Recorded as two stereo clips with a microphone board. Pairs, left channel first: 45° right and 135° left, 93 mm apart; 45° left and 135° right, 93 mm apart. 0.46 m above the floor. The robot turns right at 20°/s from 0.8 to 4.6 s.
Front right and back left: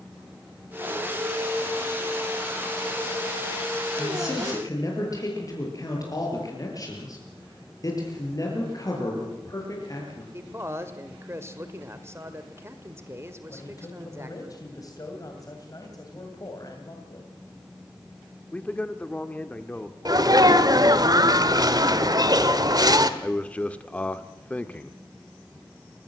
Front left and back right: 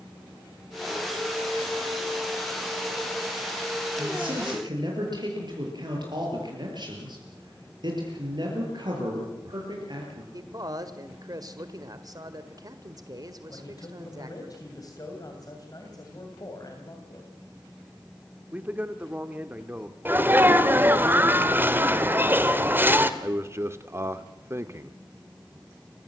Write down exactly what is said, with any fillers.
And since it can never take into account all the connections, it can never cover perfect accuracy. He paused, and Chris, looking up, saw that the captain's gaze was when fixed on Zachary. He bestowed on such nights as were poor and monthly. We've begun at the wrong end, I know. I was just, uh, thinking.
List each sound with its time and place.
4.0 s a man speaking: 110° right, 7.5 m; by 10.2 s 95° right, 7.5 m
10.3 s a man speaking: 170° right, 1.4 m
13.5 s a man speaking: straight ahead, 2.5 m
18.5 s a man speaking: 95° right, 1.2 m
20.1 s a sneeze: 165° left, 1.5 m
23.2 s a man speaking: 110° right, 0.8 m